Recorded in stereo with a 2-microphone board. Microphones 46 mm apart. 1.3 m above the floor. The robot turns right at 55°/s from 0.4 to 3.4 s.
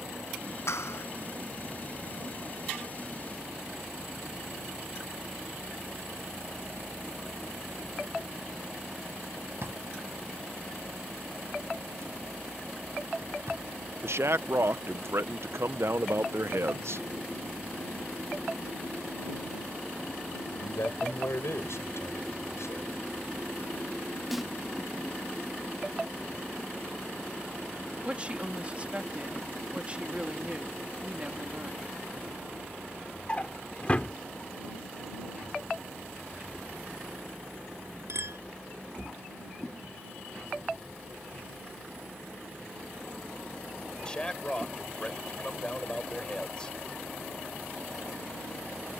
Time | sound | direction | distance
0.7 | a clap | 90° left | ?
9.6 | a drawer | 75° right (ahead or behind) | ?
14.0 | a man speaking | 70° right (ahead or behind) | ?
20.5 | a man speaking | 85° left | ?
24.3 | a snare drum | 5° right (ahead or behind) | ?
28.1 | a woman speaking | 30° right (ahead or behind) | ?
33.3 | a drawer | 30° left (ahead or behind) | ?
38.1 | a clink | 75° right (ahead or behind) | ?
44.0 | a man speaking | 20° left (ahead or behind) | ?